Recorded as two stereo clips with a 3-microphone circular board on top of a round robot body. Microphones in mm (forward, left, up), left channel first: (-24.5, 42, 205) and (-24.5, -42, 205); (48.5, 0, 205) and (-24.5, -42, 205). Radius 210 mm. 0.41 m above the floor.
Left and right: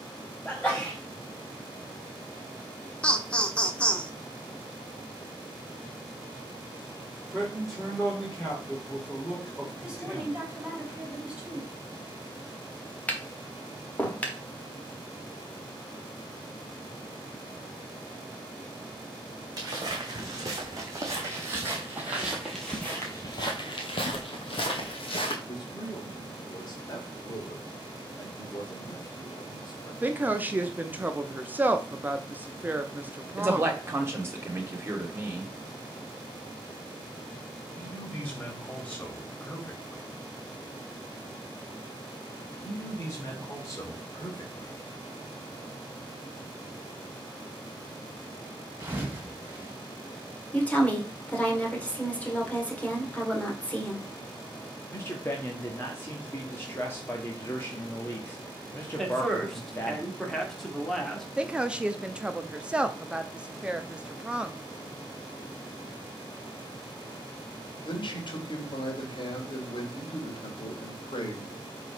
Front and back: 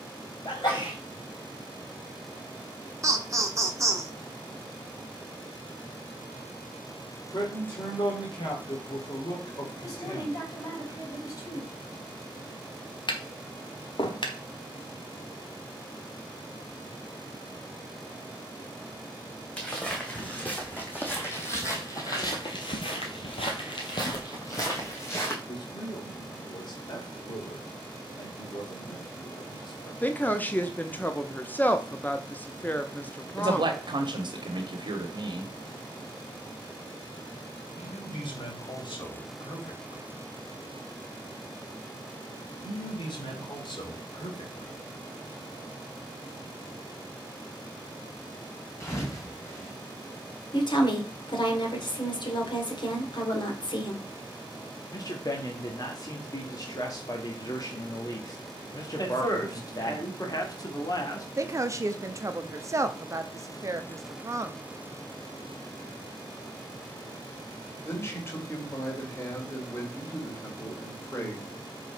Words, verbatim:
Fretton turned on the captive with a look of disdain. This morning, Doctor Ladder cleared his tooth. Think how she has been troubled herself about this affair of Mister Palmer. It's a black conscience that can make you fear of me. These men also perfectly. You knew these men also perfectly. You tell me that I am never to see Mister Lopez again, I will not see him. Mister Benyon did not seem to be distressed by the exertion in the least. Mister At Barker first, that and perhaps to the last. Think how she has been troubled herself about this affair of Mister Prong. Then she took him by the hand and went into the temple and prayed,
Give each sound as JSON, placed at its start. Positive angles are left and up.
{"t": 0.5, "sound": "a sneeze", "azimuth_deg": 15, "distance_m": 3.5}
{"t": 3.0, "sound": "laughter", "azimuth_deg": 165, "distance_m": 1.5}
{"t": 7.3, "sound": "a man speaking", "azimuth_deg": 0, "distance_m": 2.5}
{"t": 9.8, "sound": "a woman speaking", "azimuth_deg": -10, "distance_m": 3.0}
{"t": 13.1, "sound": "tapping", "azimuth_deg": 20, "distance_m": 1.4}
{"t": 19.6, "sound": "footsteps", "azimuth_deg": -45, "distance_m": 2.5}
{"t": 25.5, "sound": "a man speaking", "azimuth_deg": 55, "distance_m": 2.0}
{"t": 30.0, "sound": "a woman speaking", "azimuth_deg": -30, "distance_m": 0.9}
{"t": 33.4, "sound": "a man speaking", "azimuth_deg": -150, "distance_m": 1.3}
{"t": 37.8, "sound": "a man speaking", "azimuth_deg": 15, "distance_m": 3.5}
{"t": 42.6, "sound": "a man speaking", "azimuth_deg": 35, "distance_m": 2.0}
{"t": 48.8, "sound": "a thud", "azimuth_deg": -25, "distance_m": 2.5}
{"t": 50.5, "sound": "a woman speaking", "azimuth_deg": 15, "distance_m": 2.0}
{"t": 54.9, "sound": "a man speaking", "azimuth_deg": 40, "distance_m": 1.6}
{"t": 59.0, "sound": "a man speaking", "azimuth_deg": 5, "distance_m": 2.0}
{"t": 61.4, "sound": "a woman speaking", "azimuth_deg": -160, "distance_m": 1.0}
{"t": 67.8, "sound": "a man speaking", "azimuth_deg": 90, "distance_m": 2.5}